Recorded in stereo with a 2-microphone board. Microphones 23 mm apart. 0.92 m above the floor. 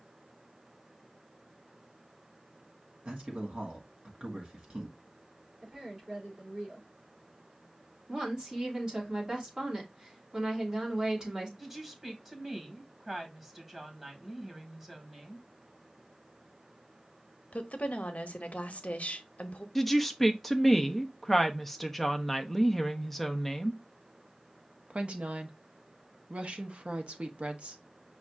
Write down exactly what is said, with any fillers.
Basketball Hall, October fifteenth. Apparent rather than real. Once he even took my best bonnet, when I had gone away to my... Did you speak to me? Cried Mister John Knightley, hearing his own name. Put the bananas in a glass dish and pour... Did you speak to me? Cried Mister John Knightley, hearing his own name. twenty-nine. Russian fried sweetbreads.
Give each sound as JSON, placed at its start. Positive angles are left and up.
{"t": 3.0, "sound": "a man speaking", "side_deg": -65, "distance_m": 1.8}
{"t": 5.6, "sound": "a woman speaking", "side_deg": -40, "distance_m": 3.0}
{"t": 8.1, "sound": "a woman speaking", "side_deg": -35, "distance_m": 2.0}
{"t": 11.6, "sound": "a woman speaking", "side_deg": -20, "distance_m": 1.2}
{"t": 17.5, "sound": "a woman speaking", "side_deg": 75, "distance_m": 0.8}
{"t": 19.8, "sound": "a woman speaking", "side_deg": 5, "distance_m": 0.7}
{"t": 24.9, "sound": "a woman speaking", "side_deg": -65, "distance_m": 0.9}